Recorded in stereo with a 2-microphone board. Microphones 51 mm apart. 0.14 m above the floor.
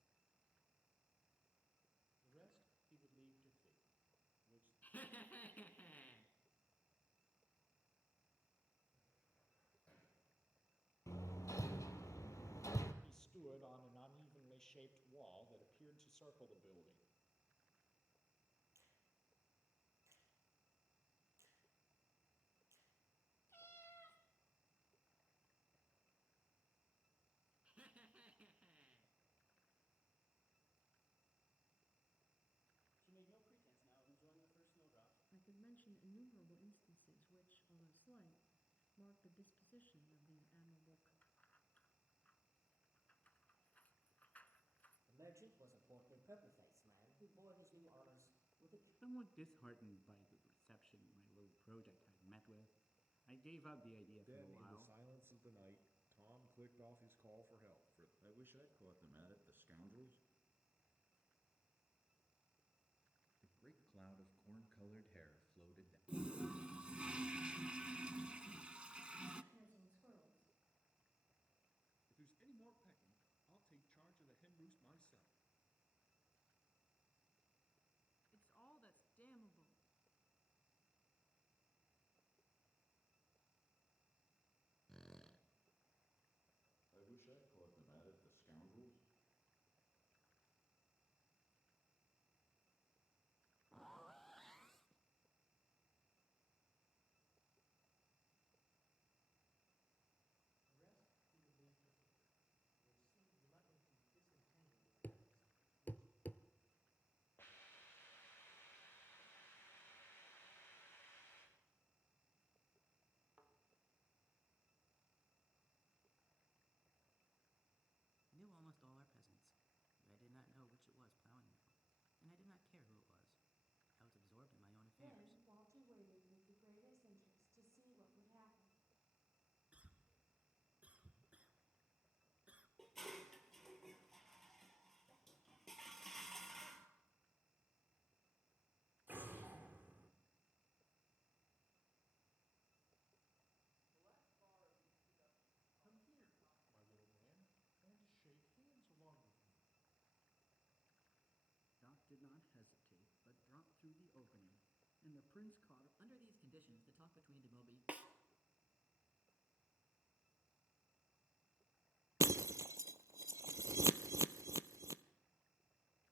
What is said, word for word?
The rest he would leave to fate, which... He stood on an unevenly shaped wall that appeared to circle the building. She made no pretense now of enjoying the first snowdrop. I could mention innumerable instances which, although slight, mark the disposition of these admirable... The merchant was a portly, purple-faced man who bore his new honors with a... Somewhat disheartened by the reception my little project had met with, I gave up the idea for a while. Then, in the silence of the night, Tom clicked off his call for help. For I wish I'd caught them at it, the scoundrels. A great cloud of corn-colored hair floated down. If there's any more pecking, I'll take charge of the hen roost myself. It's all that's damnable. I wish I'd caught them at it, the scoundrels. I knew almost all our peasants, but I did not know which it was plowing now, and I did not care who it was. I was absorbed in my own affairs. Then Walter waited with the greatest interest to see what would happen. Come here, my little man, and shake hands along with me. Doc did not hesitate, but dropped through the opening, and the prince caught her. Under these conditions, the talk between Demobi...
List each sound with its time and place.
2.2 s a man speaking: 5° right (ahead or behind), 4.5 m; by 4.7 s 35° right (ahead or behind), 3.5 m
4.8 s laughter: 30° left (ahead or behind), 1.7 m
8.9 s a cupboard door: 25° left (ahead or behind), 7 m
11.1 s hammering: 75° left (ahead or behind), 1.5 m
13.0 s a man speaking: 10° left (ahead or behind), 3 m
18.8 s a finger snap: 55° right (ahead or behind), 4.5 m
23.5 s a cat meowing: 50° left (ahead or behind), 2.5 m
27.6 s laughter: 20° right (ahead or behind), 1.4 m
33.0 s a man speaking: 45° left (ahead or behind), 5 m
35.3 s a woman speaking: 35° left (ahead or behind), 1.9 m
41.2 s keys jangling: 30° left (ahead or behind), 1.0 m
45.1 s a man speaking: 65° right (ahead or behind), 4.5 m
49.0 s a man speaking: 15° left (ahead or behind), 1.3 m
54.3 s a man speaking: 45° right (ahead or behind), 1.9 m
58.2 s a man speaking: 40° right (ahead or behind), 2.0 m
63.4 s a man speaking: 10° left (ahead or behind), 2.5 m
66.1 s a toilet flushing: 20° right (ahead or behind), 1.0 m
69.5 s a woman speaking: 20° right (ahead or behind), 9 m
72.1 s a man speaking: 20° left (ahead or behind), 1.6 m
78.3 s a woman speaking: 30° left (ahead or behind), 1.1 m
84.9 s a squeak: 10° left (ahead or behind), 1.2 m
86.9 s a man speaking: 45° left (ahead or behind), 6 m
93.7 s a zipper: 5° left (ahead or behind), 0.7 m
100.7 s a man speaking: 20° left (ahead or behind), 7.5 m
105.0 s a thud: 35° left (ahead or behind), 0.8 m
107.4 s a hiss: 35° left (ahead or behind), 7.5 m
113.4 s a thud: 25° right (ahead or behind), 4.5 m
118.3 s a man speaking: 5° left (ahead or behind), 1.1 m
125.0 s a woman speaking: 60° right (ahead or behind), 6.5 m
129.7 s a cough: 25° right (ahead or behind), 1.9 m
132.8 s dishes clattering: 10° left (ahead or behind), 2 m
139.1 s an explosion: 35° right (ahead or behind), 3.5 m
143.9 s a woman speaking: 60° right (ahead or behind), 9.5 m
145.8 s a man speaking: 10° left (ahead or behind), 4 m
151.8 s a man speaking: 30° left (ahead or behind), 1.4 m
156.0 s a man speaking: 30° right (ahead or behind), 1.7 m
157.9 s a snare drum: 25° right (ahead or behind), 1.0 m
162.2 s breaking glass: 65° right (ahead or behind), 0.5 m